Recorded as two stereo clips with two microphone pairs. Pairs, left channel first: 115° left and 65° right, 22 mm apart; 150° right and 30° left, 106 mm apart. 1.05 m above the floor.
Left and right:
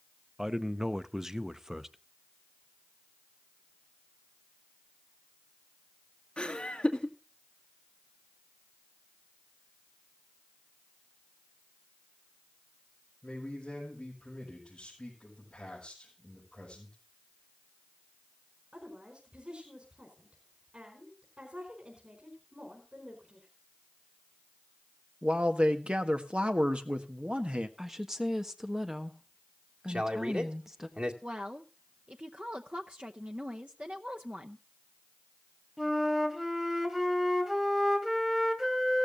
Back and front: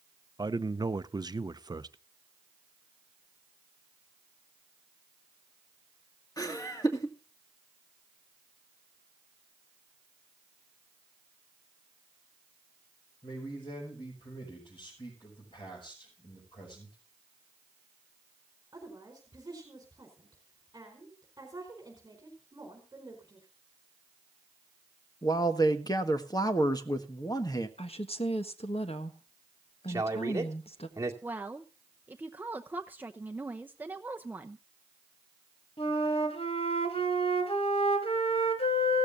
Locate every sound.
0.4 s a man speaking: 5° left, 0.6 m
6.4 s laughter: 160° left, 2 m
13.2 s a man speaking: 175° left, 6 m
18.7 s a woman speaking: 30° right, 4.5 m
25.2 s a man speaking: 95° right, 1.4 m
27.8 s a woman speaking: 135° right, 1.4 m
29.9 s a man speaking: 30° right, 2 m
31.2 s a woman speaking: 40° right, 0.7 m
35.8 s a flute: 140° right, 1.9 m